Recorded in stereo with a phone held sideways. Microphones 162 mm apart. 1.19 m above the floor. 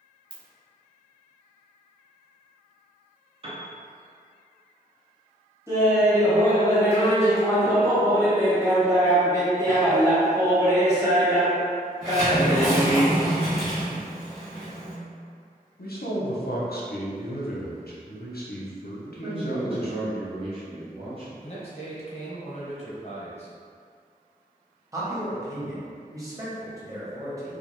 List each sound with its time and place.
0.3 s a ringtone: 15° left (ahead or behind), 0.9 m
3.4 s a piano: 40° right (ahead or behind), 0.7 m
5.7 s laughter: 20° right (ahead or behind), 1.1 m
12.0 s a sliding door: 55° right (ahead or behind), 1.9 m
15.8 s a man speaking: 80° left, 0.6 m
19.1 s a man speaking: 35° right (ahead or behind), 0.6 m
21.4 s a man speaking: 40° left (ahead or behind), 0.8 m
24.9 s a man speaking: 20° right (ahead or behind), 0.9 m